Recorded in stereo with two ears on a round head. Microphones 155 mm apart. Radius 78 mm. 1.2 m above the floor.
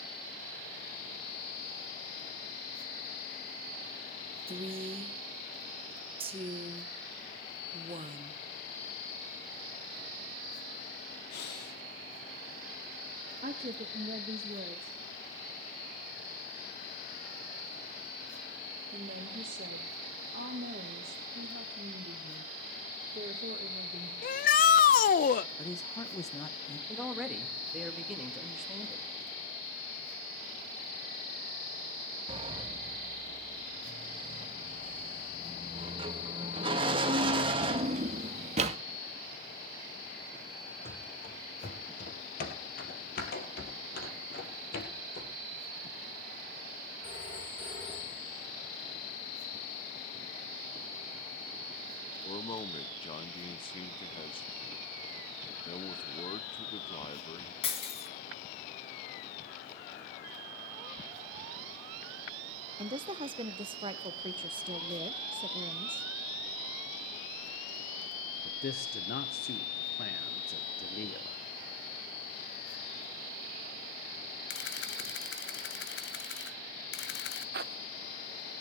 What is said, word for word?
Three, two, one. Actually, talking about these words. And then he said, Amen, and how can you be here? Therefore it will be. No! But his heart was not in, and already they are beginning to understand it. For a moment, John Dean seemed to hesitate. Then with word to the driver, "And does the husband of this frightful creature still live?" said Aramis. But this did not suit the plans of Delisle.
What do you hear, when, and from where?
4.5 s a woman speaking: 30° right (ahead or behind), 1.1 m
11.3 s breathing: 65° left (ahead or behind), 1.2 m
13.4 s a woman speaking: 35° right (ahead or behind), 1.1 m
18.9 s a woman speaking: 55° right (ahead or behind), 1.7 m
24.2 s a shout: 50° left (ahead or behind), 0.5 m
25.6 s a man speaking: 20° left (ahead or behind), 0.8 m
26.9 s a man speaking: 5° right (ahead or behind), 1.6 m
32.3 s a sliding door: 30° right (ahead or behind), 1.0 m
37.6 s a drawer: 40° right (ahead or behind), 0.7 m
40.9 s running footsteps: 35° left (ahead or behind), 2.5 m; by 45.4 s 60° left (ahead or behind), 3 m
47.0 s a phone ringing: 65° left (ahead or behind), 10 m
52.2 s a man speaking: 30° left (ahead or behind), 0.6 m
57.6 s breaking glass: 35° left (ahead or behind), 3 m
62.8 s a woman speaking: 30° right (ahead or behind), 0.6 m
68.5 s a man speaking: 55° left (ahead or behind), 0.7 m
74.5 s a camera shutter: 65° left (ahead or behind), 0.9 m
77.5 s a zipper: 65° right (ahead or behind), 0.5 m